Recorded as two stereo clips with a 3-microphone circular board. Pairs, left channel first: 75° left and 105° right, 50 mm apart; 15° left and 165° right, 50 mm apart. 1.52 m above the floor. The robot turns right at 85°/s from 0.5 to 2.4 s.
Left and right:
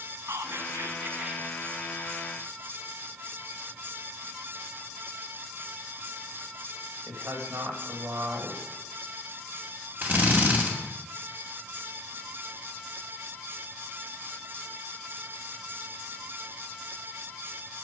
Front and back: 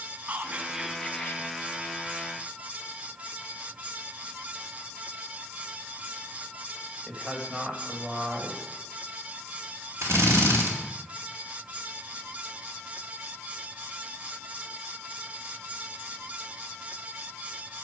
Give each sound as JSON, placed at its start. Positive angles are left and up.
{"t": 0.3, "sound": "whispering", "azimuth_deg": -110, "distance_m": 1.0}
{"t": 7.0, "sound": "a woman speaking", "azimuth_deg": -100, "distance_m": 2.5}
{"t": 10.0, "sound": "a drill", "azimuth_deg": -150, "distance_m": 2.5}